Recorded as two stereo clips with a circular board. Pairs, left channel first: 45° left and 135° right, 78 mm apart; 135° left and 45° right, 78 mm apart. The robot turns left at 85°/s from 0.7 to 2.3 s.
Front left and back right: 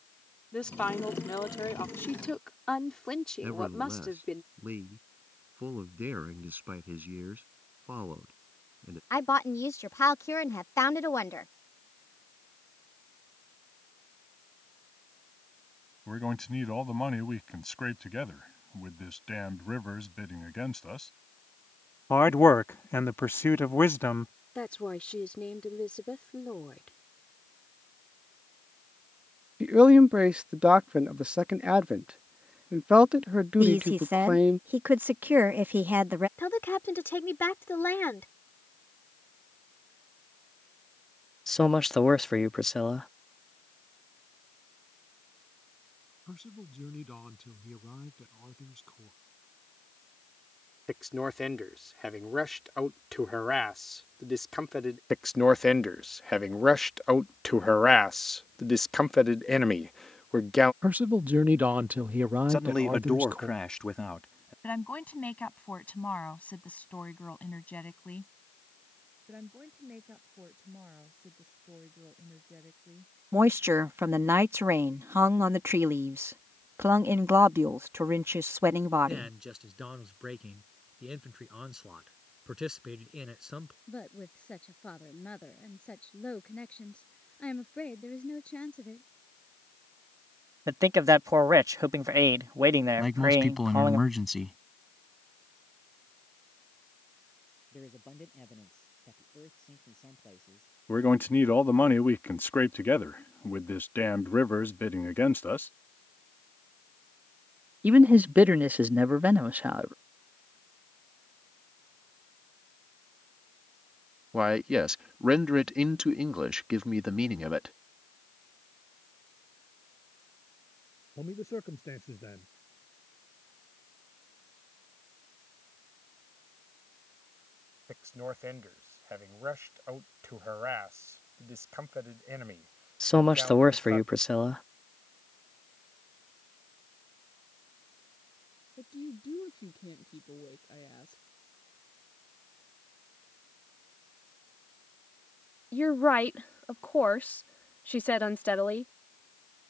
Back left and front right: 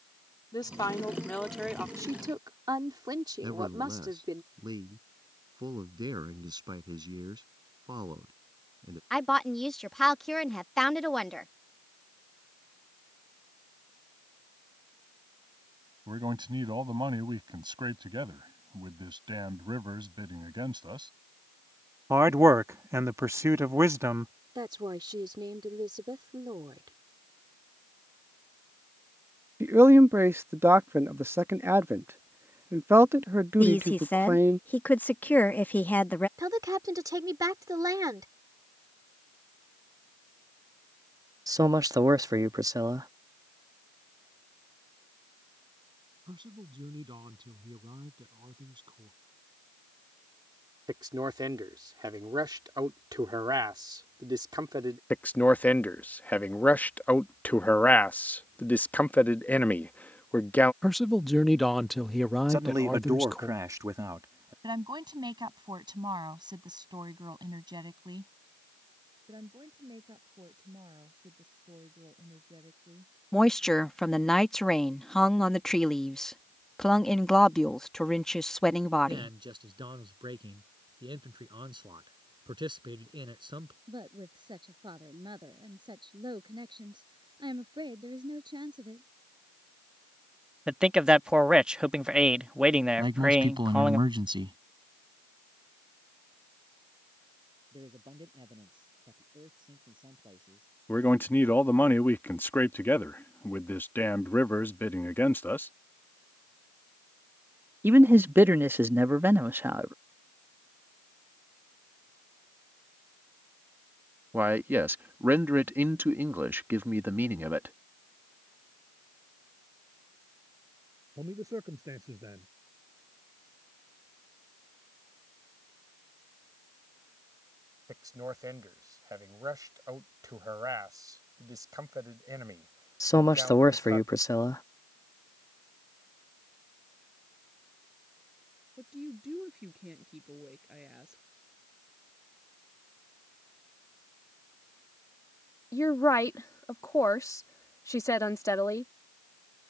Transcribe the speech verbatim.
This final military oath she took unflinching. What must have been Lee, full of daring despite his years, followed. And I bought and used your pile, Kira, and have found it a wonder. We're going to need all the money we can scrape together, with this damned Rivers bidding against us. Hard work and the pursuit of wisdom. That's why she is named Elizabeth Lloyd. She early embraced the doctrine of the Second Advent and felt it her duty These, to he proclaim said, he could secure if he had the re- Tell the captain to take me back to the land. So much the worse for you, Priscilla. Percival journeyed on till he arrived at Arthur's court. Six North Enders, having rushed out to harass the discomfited Six North Enders, having rushed out to harass the discomfited enemy, were gal- Percival journeyed on till he arrived Suddenly at Arthur's court. Suddenly a door crashed without. But I'm going to make up for it tomorrow, said the Story Girl energetically. But I'm going to make up for it tomorrow, said the Story Girl energetically. Moisture from the night's rain hung on the tree leaves, clung in globules to Wrench's sweating body. And just as dawn was breaking, the infantry onslaught participated in at some point. But with such a father and mother and such low connections, I am afraid there is no chance of it. But think of that poor wretch hoping for aid, waiting there, like praying, most people in an emergency. There is abundant evidence that the earth sinks in some places. We're going to need all the money we can scrape together, with this damned Rivers bidding against us. Even his bitterness is never venomous, however. Why, yes, render it into English, give me the meaning of it. Tell me the circumstances, then. Six North Enders, having rushed out to harass the discomfited enemy. So much the worse for you, Priscilla. What do you do if you can't keep awake, I asked. You're right, of course, she said unsteadily.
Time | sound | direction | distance
0.5 | a woman speaking | 120° left | ?
2.0 | a woman speaking | 5° right | ?
3.4 | a man speaking | 70° right | ?
9.1 | a woman speaking | 55° left | ?
16.1 | a man speaking | 40° right | ?
22.1 | a man speaking | 5° right | ?
24.6 | a woman speaking | 30° right | ?
29.6 | a man speaking | 70° right | ?
33.6 | a woman speaking | 175° right | ?
36.4 | a woman speaking | 10° right | ?
41.5 | a man speaking | 40° right | ?
46.3 | a man speaking | 40° right | ?
50.9 | a man speaking | 40° right | ?
55.1 | a man speaking | 130° left | ?
60.8 | a man speaking | 140° right | ?
62.5 | a man speaking | 30° right | ?
64.6 | a woman speaking | 25° right | ?
69.3 | a woman speaking | 60° right | ?
73.3 | a woman speaking | 145° right | ?
79.1 | a man speaking | 50° right | ?
83.9 | a woman speaking | 30° right | ?
90.7 | a man speaking | 120° right | ?
93.0 | a man speaking | 45° right | ?
97.7 | a man speaking | 35° right | ?
100.9 | a man speaking | 90° left | ?
107.8 | a man speaking | 85° right | ?
114.3 | a man speaking | 65° right | ?
121.2 | a man speaking | straight ahead | ?
127.9 | a man speaking | 80° right | ?
133.0 | a man speaking | 125° left | ?
138.8 | a woman speaking | 35° left | ?
145.7 | a woman speaking | 105° left | ?